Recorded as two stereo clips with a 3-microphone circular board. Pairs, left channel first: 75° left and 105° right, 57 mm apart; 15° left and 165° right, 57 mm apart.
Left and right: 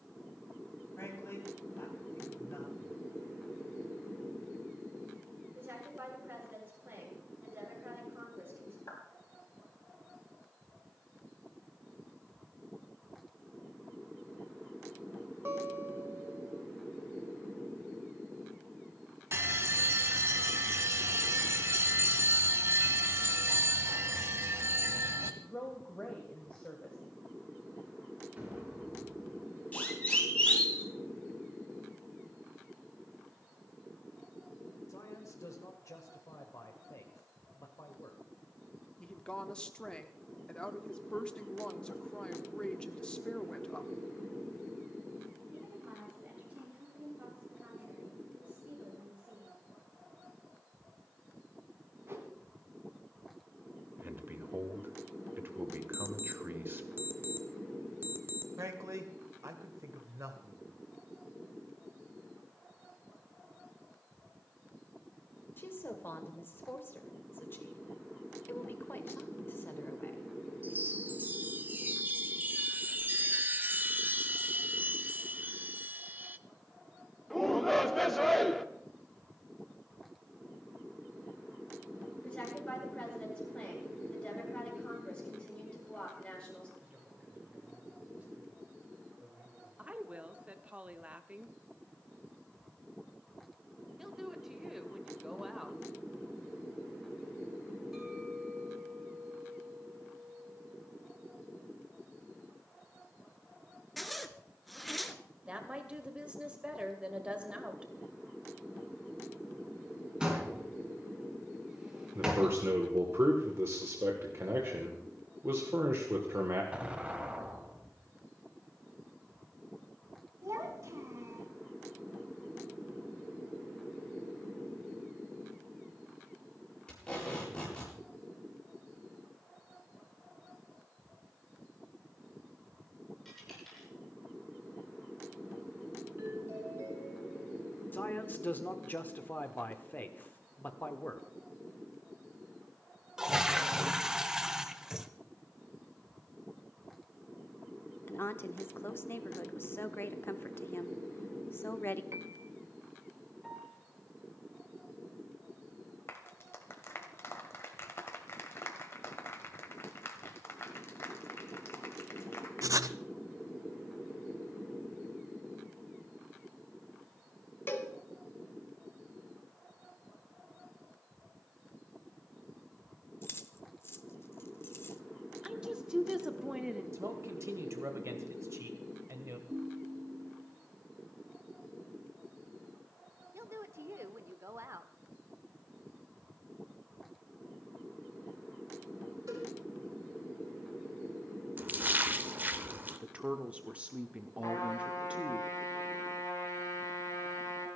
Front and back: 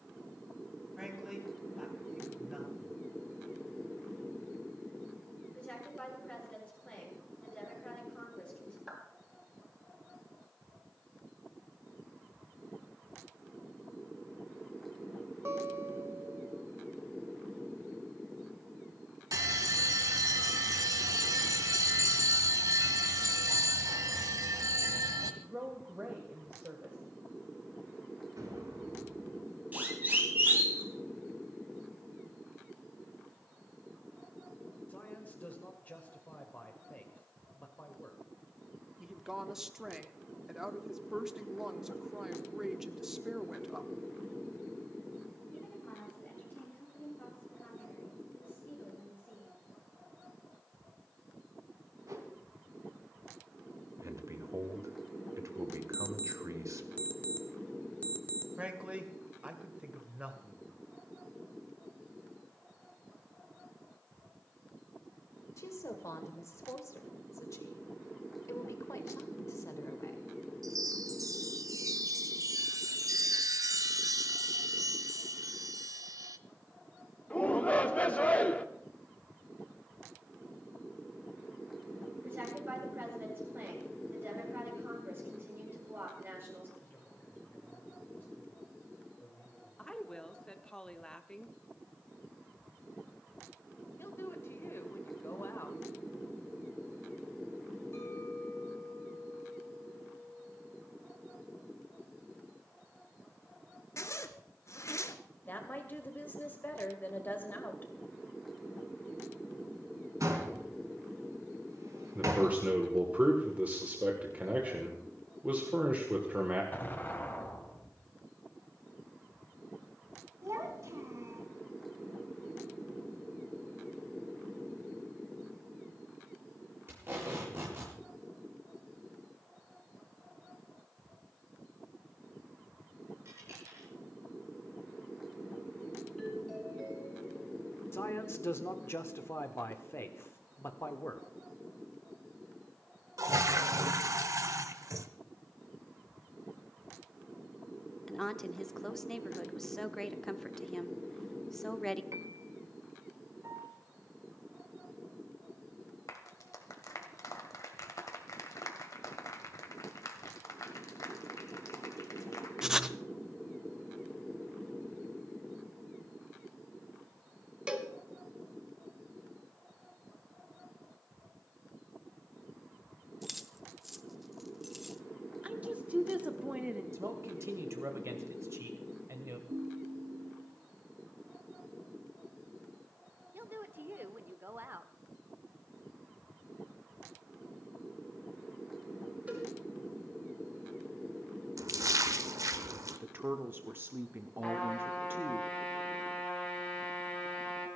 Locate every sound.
1.0 s a man speaking: 115° left, 8.5 m
5.5 s a woman speaking: 55° right, 8.5 m
8.9 s a clap: 115° left, 7.5 m
15.4 s a guitar: 135° right, 1.6 m
19.3 s a bell: 150° right, 1.3 m
25.4 s a woman speaking: 140° left, 2.5 m
28.4 s an explosion: 170° right, 6.5 m
29.7 s a siren: 135° left, 4 m; by 30.8 s 145° left, 4 m
34.9 s a man speaking: 75° left, 2 m
39.0 s a woman speaking: 125° left, 1.2 m
45.5 s a woman speaking: 45° right, 8.5 m
52.1 s a whoosh: 145° right, 2.5 m
54.0 s a man speaking: 150° right, 1.6 m
55.9 s an alarm clock: 50° right, 1.0 m
58.6 s a man speaking: 100° right, 2.5 m
65.6 s a woman speaking: 30° left, 2 m
70.6 s a chime: 160° right, 0.6 m
77.3 s a shout: 10° right, 1.1 m
82.2 s a woman speaking: 145° left, 9 m
86.8 s a man speaking: 40° right, 9 m
89.8 s a woman speaking: 55° right, 1.1 m
94.0 s a woman speaking: 25° right, 1.8 m
97.9 s a clink: 20° right, 6 m
104.0 s a zipper: 15° right, 1.1 m
105.5 s a woman speaking: 35° right, 2 m
110.2 s a door slam: straight behind, 4.5 m
112.2 s a man speaking: 110° right, 2 m
116.7 s an explosion: 40° right, 2.5 m
120.4 s a child speaking: 135° right, 3 m
126.9 s tape being pulled: 150° left, 9.5 m
133.2 s a dropped coin: 160° left, 9 m
136.2 s a doorbell: 60° right, 7.5 m
137.9 s a man speaking: 30° left, 1.4 m
143.2 s a toilet flushing: 175° left, 1.0 m
148.1 s a woman speaking: 95° left, 0.9 m
152.1 s a piano: 135° right, 0.7 m
153.4 s a piano: 165° left, 3.5 m
156.1 s a clap: 35° left, 2 m
162.6 s writing: 85° right, 0.6 m
167.7 s a cowbell: 125° left, 1.6 m
173.2 s keys jangling: 110° left, 0.7 m
175.4 s a woman speaking: 160° right, 1.1 m
176.9 s a man speaking: 135° right, 2 m
179.5 s a ringtone: 175° right, 3 m
183.3 s a woman speaking: 125° right, 1.1 m
189.3 s a cowbell: 100° right, 5.5 m
191.6 s a splash: 160° right, 0.9 m
193.0 s a woman speaking: 160° right, 1.1 m
194.4 s a trumpet: 90° left, 3.5 m